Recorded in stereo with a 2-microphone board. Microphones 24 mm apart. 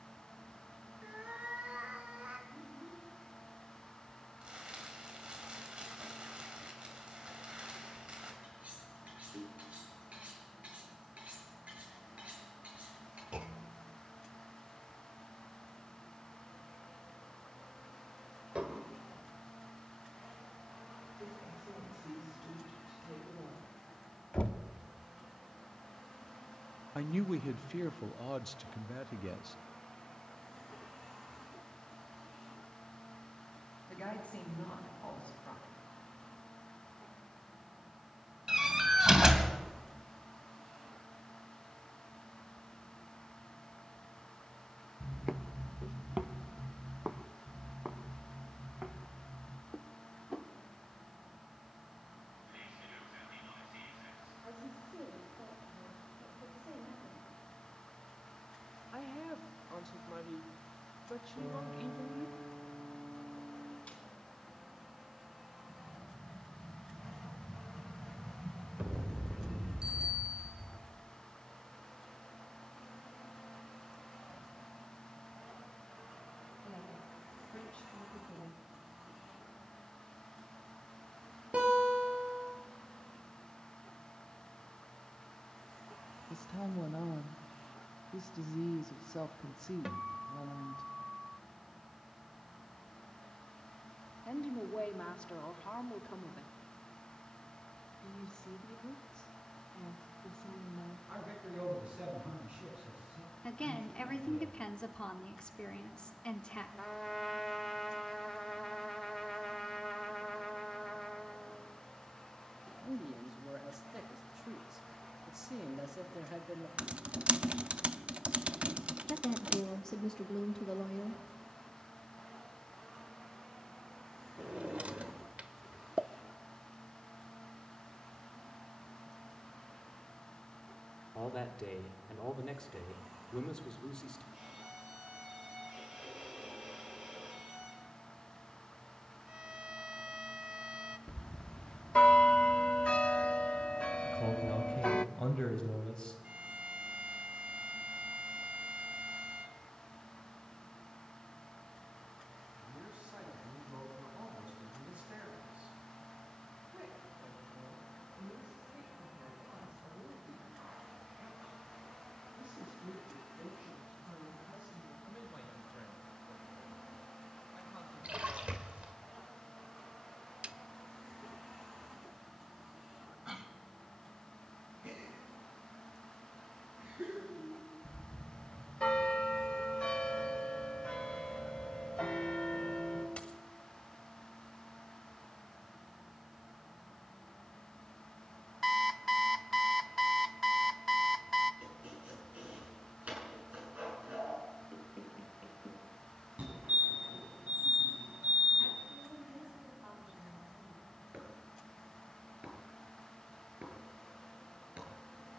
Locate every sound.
1.0 s a cat meowing: 65° right (ahead or behind), 3 m; by 2.4 s 80° right, 2.5 m
2.5 s a child speaking: 65° right (ahead or behind), 7 m
4.4 s crumpling: 50° right (ahead or behind), 4 m
8.4 s cutlery clinking: 90° right, 7 m
13.3 s a clunk: 70° right (ahead or behind), 1.4 m
18.6 s dishes clattering: 65° right (ahead or behind), 2.0 m
21.2 s a woman speaking: 20° right (ahead or behind), 3.5 m
24.3 s knocking: 60° left (ahead or behind), 1.1 m
26.9 s a man speaking: 10° left (ahead or behind), 0.7 m
33.9 s a woman speaking: 65° left (ahead or behind), 3.5 m
38.5 s a door slam: 30° right (ahead or behind), 3 m
45.0 s footsteps: 20° left (ahead or behind), 0.7 m; by 49.6 s 55° right (ahead or behind), 3.5 m
49.7 s dishes clattering: 10° right (ahead or behind), 0.9 m
52.5 s whispering: 50° right (ahead or behind), 3 m
54.4 s a woman speaking: 55° right (ahead or behind), 3.5 m
58.9 s a woman speaking: 10° left (ahead or behind), 1.1 m
61.4 s a piano: 80° right, 8.5 m
63.9 s a snare drum: 65° left (ahead or behind), 4 m
65.7 s an explosion: 75° right (ahead or behind), 3 m
69.8 s a bicycle bell: 35° right (ahead or behind), 8 m
76.6 s a woman speaking: 60° left (ahead or behind), 3.5 m
81.5 s a guitar: 75° right (ahead or behind), 5 m
86.3 s a woman speaking: 25° left (ahead or behind), 0.8 m
89.8 s a guitar: 20° right (ahead or behind), 0.7 m
94.2 s a woman speaking: 50° left (ahead or behind), 1.3 m
98.0 s a woman speaking: 35° left (ahead or behind), 1.2 m
101.1 s a man speaking: 60° right (ahead or behind), 9 m
103.4 s a woman speaking: 45° left (ahead or behind), 1.6 m
106.8 s a trumpet: 10° left (ahead or behind), 1.7 m
112.7 s a man speaking: 25° right (ahead or behind), 1.4 m
116.8 s typing on a keyboard: 65° right (ahead or behind), 0.5 m
119.1 s a woman speaking: 25° left (ahead or behind), 1.0 m
124.4 s a drawer: 90° right, 1.1 m
126.0 s a pop: 75° right (ahead or behind), 0.6 m
131.2 s a man speaking: 30° left (ahead or behind), 2.0 m
134.3 s a violin: 40° right (ahead or behind), 7 m
139.3 s a violin: 40° right (ahead or behind), 0.5 m
141.1 s a bell: 55° left (ahead or behind), 0.5 m
144.1 s a man speaking: 40° left (ahead or behind), 4 m
146.2 s a violin: 70° right (ahead or behind), 0.8 m
152.6 s a man speaking: 70° right (ahead or behind), 5 m
156.7 s a woman speaking: 75° right (ahead or behind), 3.5 m
162.4 s a woman speaking: 85° right, 6 m
165.0 s a man speaking: 15° left (ahead or behind), 3 m
168.0 s a splash: 75° right (ahead or behind), 2 m
170.4 s a snare drum: 65° right (ahead or behind), 0.6 m
173.2 s a cough: 30° right (ahead or behind), 3 m
174.8 s a gasp: 85° right, 8 m
177.8 s a bell: 45° left (ahead or behind), 3 m
183.2 s a dropped coin: 65° left (ahead or behind), 1.6 m
188.6 s an alarm clock: 5° right (ahead or behind), 0.8 m
191.6 s chopping: 85° right, 8 m
194.7 s knocking: 35° right (ahead or behind), 9 m
196.4 s a fire alarm: 80° right, 8 m
198.9 s a woman speaking: 45° right (ahead or behind), 6 m
201.1 s chopping: 70° right (ahead or behind), 5.5 m